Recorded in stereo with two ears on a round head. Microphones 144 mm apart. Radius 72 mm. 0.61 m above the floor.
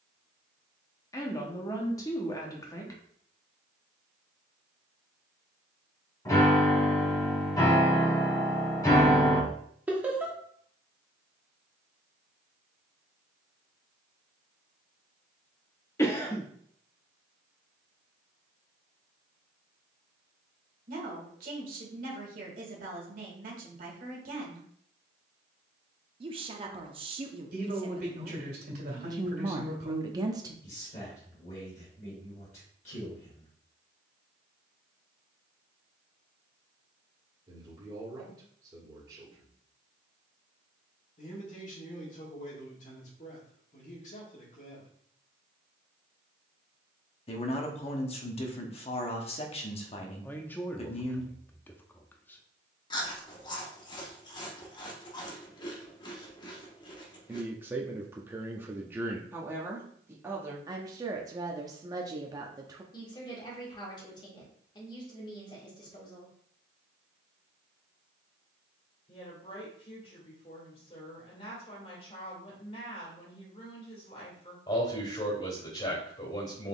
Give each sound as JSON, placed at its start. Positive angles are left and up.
{"t": 1.1, "sound": "a woman speaking", "side_deg": 20, "distance_m": 1.0}
{"t": 6.2, "sound": "a piano", "side_deg": 25, "distance_m": 2.5}
{"t": 9.9, "sound": "laughter", "side_deg": -10, "distance_m": 1.1}
{"t": 16.0, "sound": "a cough", "side_deg": 20, "distance_m": 0.7}
{"t": 20.9, "sound": "a woman speaking", "side_deg": -60, "distance_m": 1.9}
{"t": 26.2, "sound": "a woman speaking", "side_deg": -35, "distance_m": 0.7}
{"t": 27.5, "sound": "a man speaking", "side_deg": -55, "distance_m": 2.0}
{"t": 28.9, "sound": "a woman speaking", "side_deg": -25, "distance_m": 0.6}
{"t": 30.6, "sound": "a man speaking", "side_deg": 50, "distance_m": 2.0}
{"t": 37.5, "sound": "a man speaking", "side_deg": -30, "distance_m": 1.7}
{"t": 41.2, "sound": "a man speaking", "side_deg": 50, "distance_m": 1.7}
{"t": 47.3, "sound": "a man speaking", "side_deg": 40, "distance_m": 0.9}
{"t": 50.2, "sound": "a man speaking", "side_deg": 10, "distance_m": 0.6}
{"t": 52.9, "sound": "chewing", "side_deg": 30, "distance_m": 0.9}
{"t": 57.3, "sound": "a man speaking", "side_deg": -10, "distance_m": 0.5}
{"t": 59.3, "sound": "a woman speaking", "side_deg": -15, "distance_m": 0.8}
{"t": 60.7, "sound": "a woman speaking", "side_deg": -20, "distance_m": 0.5}
{"t": 62.9, "sound": "a woman speaking", "side_deg": 30, "distance_m": 1.6}
{"t": 69.1, "sound": "a woman speaking", "side_deg": 35, "distance_m": 2.5}
{"t": 74.7, "sound": "a man speaking", "side_deg": 35, "distance_m": 2.5}